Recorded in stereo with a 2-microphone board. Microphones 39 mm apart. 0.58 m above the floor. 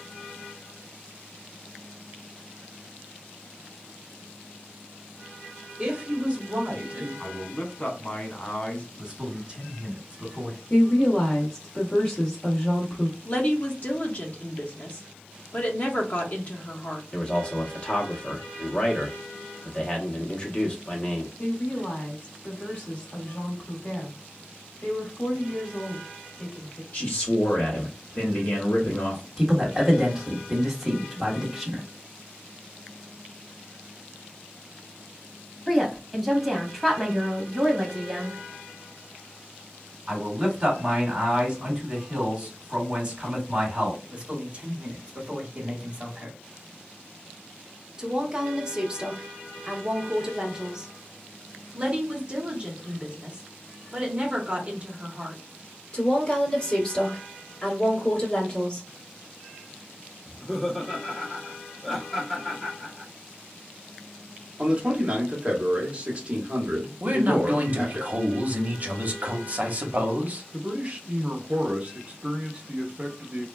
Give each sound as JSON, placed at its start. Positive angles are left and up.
{"t": 5.8, "sound": "a woman speaking", "side_deg": -30, "distance_m": 1.3}
{"t": 7.2, "sound": "a man speaking", "side_deg": 30, "distance_m": 1.0}
{"t": 9.0, "sound": "a man speaking", "side_deg": -25, "distance_m": 1.8}
{"t": 10.7, "sound": "a woman speaking", "side_deg": 15, "distance_m": 1.0}
{"t": 13.2, "sound": "a woman speaking", "side_deg": 40, "distance_m": 0.8}
{"t": 17.1, "sound": "a man speaking", "side_deg": 25, "distance_m": 0.8}
{"t": 21.4, "sound": "a woman speaking", "side_deg": 40, "distance_m": 1.3}
{"t": 26.9, "sound": "a man speaking", "side_deg": 45, "distance_m": 1.0}
{"t": 29.4, "sound": "a man speaking", "side_deg": -5, "distance_m": 1.2}
{"t": 35.7, "sound": "a woman speaking", "side_deg": -5, "distance_m": 0.9}
{"t": 40.1, "sound": "a man speaking", "side_deg": -20, "distance_m": 1.8}
{"t": 44.1, "sound": "a man speaking", "side_deg": -30, "distance_m": 1.4}
{"t": 48.0, "sound": "a woman speaking", "side_deg": -20, "distance_m": 0.6}
{"t": 51.7, "sound": "a woman speaking", "side_deg": -30, "distance_m": 1.0}
{"t": 55.9, "sound": "a woman speaking", "side_deg": 20, "distance_m": 1.4}
{"t": 60.2, "sound": "laughter", "side_deg": -5, "distance_m": 1.4}
{"t": 64.6, "sound": "a man speaking", "side_deg": -30, "distance_m": 1.1}
{"t": 67.0, "sound": "a man speaking", "side_deg": -45, "distance_m": 0.8}
{"t": 70.5, "sound": "a man speaking", "side_deg": -35, "distance_m": 0.7}